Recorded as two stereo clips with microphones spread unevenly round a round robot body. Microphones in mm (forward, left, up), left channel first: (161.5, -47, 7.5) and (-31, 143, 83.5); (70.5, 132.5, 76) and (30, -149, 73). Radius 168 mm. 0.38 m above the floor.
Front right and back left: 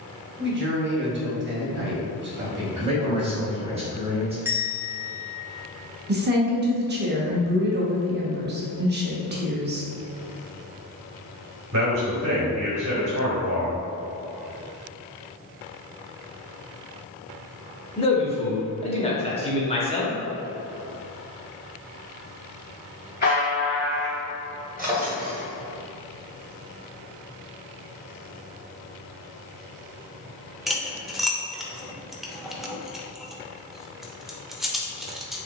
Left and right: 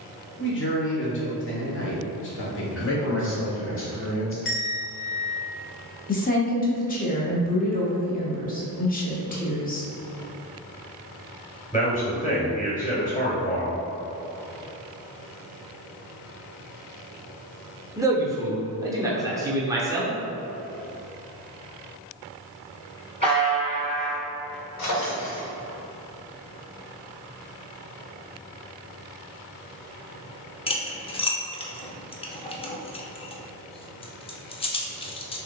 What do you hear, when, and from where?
0.4 s a man speaking: 90° left, 1.2 m
2.8 s a man speaking: 60° left, 1.7 m
4.5 s a bell: 45° left, 1.2 m
6.1 s a woman speaking: 90° left, 0.9 m
11.7 s a man speaking: 140° left, 1.2 m
18.0 s a man speaking: 25° right, 1.0 m
23.2 s a buzzer: 10° left, 1.9 m
24.8 s a drawer: 70° left, 1.3 m
30.7 s cutlery clinking: 25° left, 0.6 m